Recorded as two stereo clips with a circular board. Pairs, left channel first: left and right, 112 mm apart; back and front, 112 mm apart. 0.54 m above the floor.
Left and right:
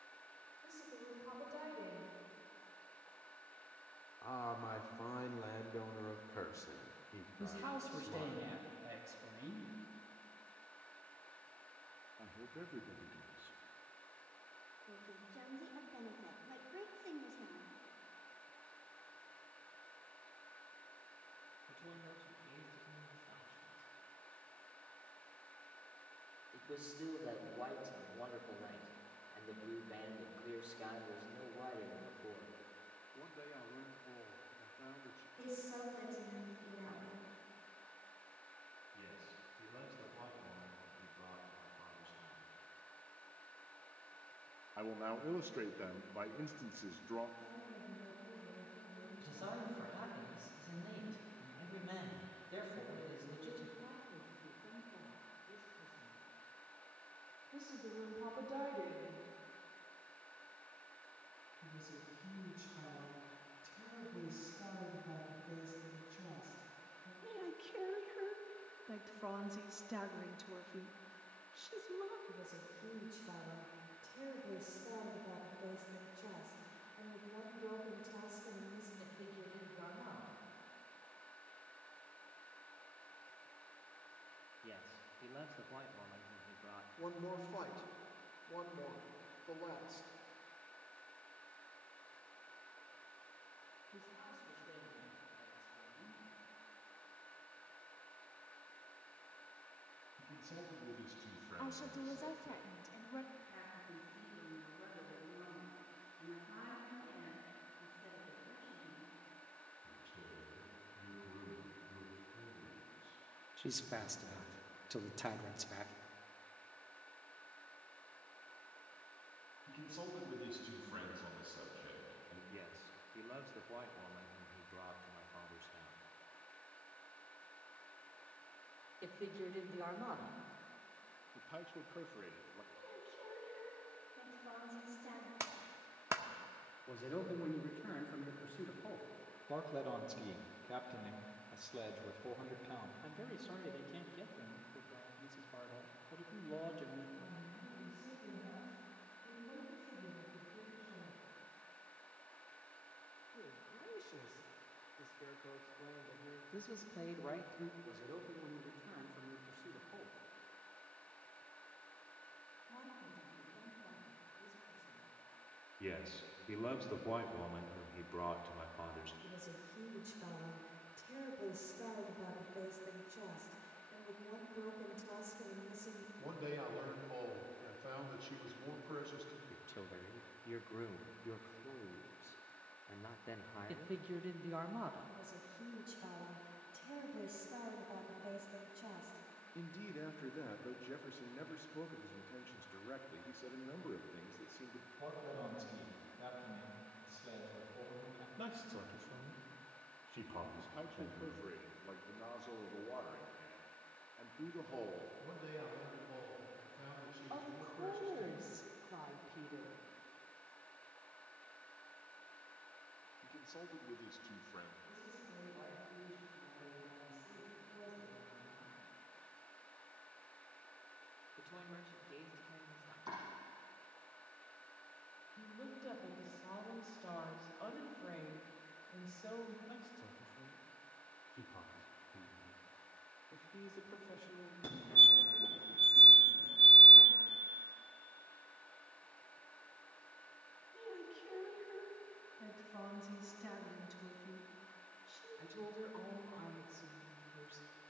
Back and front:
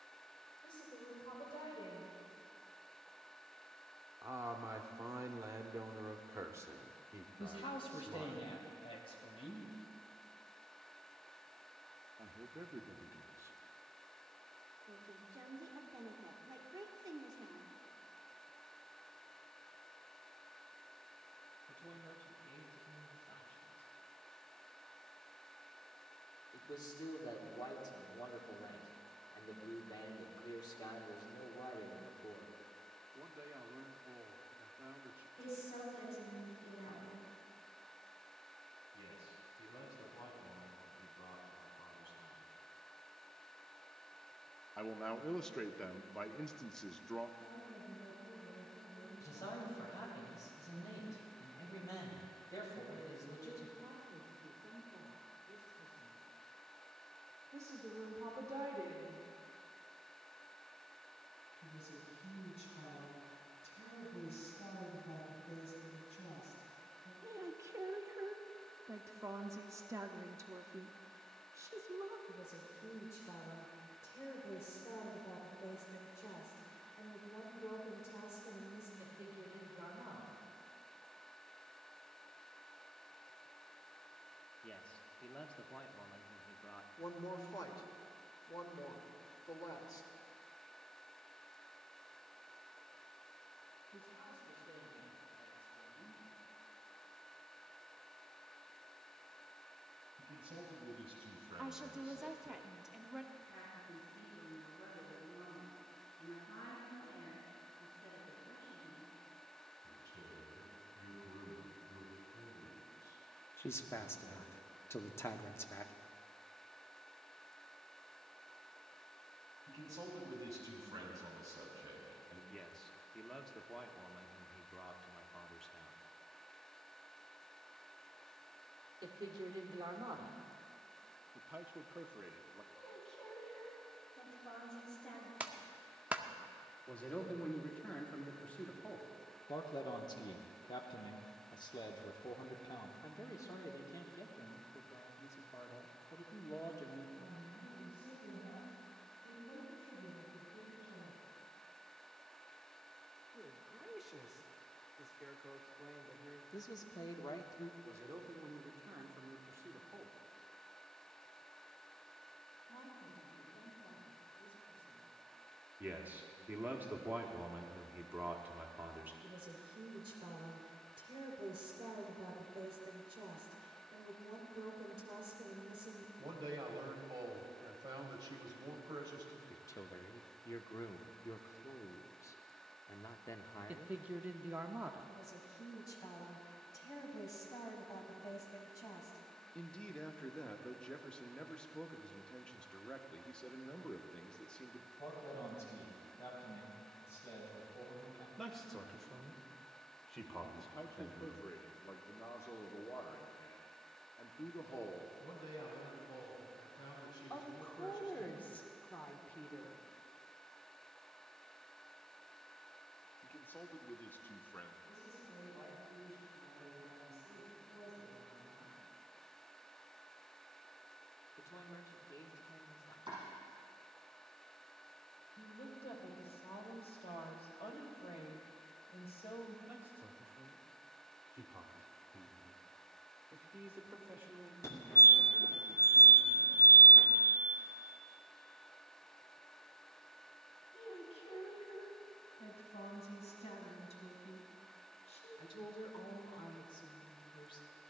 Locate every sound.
0.6 s a woman speaking: 140° right, 2.5 m
4.2 s a man speaking: 50° left, 0.9 m
7.4 s a man speaking: 150° right, 2.5 m
12.2 s a man speaking: 35° right, 0.7 m
14.9 s a woman speaking: 40° right, 1.3 m
21.7 s a woman speaking: 105° right, 2.5 m
26.5 s a man speaking: 160° right, 1.6 m
33.1 s a man speaking: 55° left, 0.9 m
35.4 s a woman speaking: 160° right, 5.5 m
38.9 s a man speaking: 130° right, 4 m
44.8 s a man speaking: 105° right, 0.6 m
47.4 s a woman speaking: 135° right, 4.5 m
49.2 s a man speaking: 125° right, 3.5 m
53.8 s a woman speaking: 45° right, 1.8 m
57.5 s a woman speaking: 55° right, 1.4 m
61.6 s a woman speaking: 155° right, 6 m
67.2 s a woman speaking: 10° right, 0.7 m
72.3 s a woman speaking: 120° right, 1.8 m
79.0 s a man speaking: 65° right, 2 m
84.6 s a man speaking: 120° right, 0.7 m
87.0 s a woman speaking: 130° left, 1.4 m
93.9 s a man speaking: 105° right, 5.5 m
100.2 s a man speaking: 35° right, 2.5 m
101.6 s a woman speaking: 80° left, 0.9 m
103.3 s a woman speaking: 120° right, 5 m
109.8 s a man speaking: 55° right, 4.5 m
113.6 s a man speaking: straight behind, 0.6 m
119.7 s a man speaking: 55° right, 3.5 m
122.5 s a man speaking: 100° right, 0.8 m
129.0 s a man speaking: 35° right, 1.5 m
131.3 s a man speaking: 25° right, 0.6 m
132.7 s a woman speaking: 100° right, 4 m
135.4 s a clap: 65° right, 0.7 m
136.9 s a man speaking: 125° left, 1.2 m
139.5 s a man speaking: 170° right, 0.9 m
143.0 s a man speaking: 170° left, 1.2 m
147.2 s a woman speaking: 160° right, 5.5 m
153.3 s a man speaking: 90° left, 1.2 m
156.5 s a woman speaking: 155° left, 0.9 m
157.8 s a man speaking: 55° right, 1.1 m
162.7 s a woman speaking: 150° left, 2 m
165.8 s a man speaking: 30° left, 1.1 m
169.2 s a woman speaking: 30° right, 2.5 m
176.2 s a man speaking: 50° right, 2.0 m
179.5 s a man speaking: 140° left, 0.7 m
183.7 s a man speaking: 45° right, 0.6 m
185.1 s a woman speaking: 125° right, 2.5 m
189.6 s a man speaking: 110° left, 0.8 m
195.0 s a man speaking: 115° right, 4 m
198.4 s a man speaking: 95° right, 1.5 m
200.6 s a man speaking: 175° left, 0.9 m
205.2 s a man speaking: 130° right, 3.5 m
207.3 s a woman speaking: 110° right, 1.4 m
213.2 s a man speaking: 115° left, 0.8 m
214.9 s a woman speaking: 60° right, 4 m
221.4 s a woman speaking: 160° right, 1.3 m
223.1 s chopping: 45° right, 6.5 m
225.4 s a woman speaking: 175° left, 3 m
229.7 s a man speaking: 65° left, 1.0 m
234.6 s a fire alarm: 140° left, 1.9 m
240.7 s a woman speaking: 175° right, 3.5 m
245.4 s a woman speaking: 155° right, 2.0 m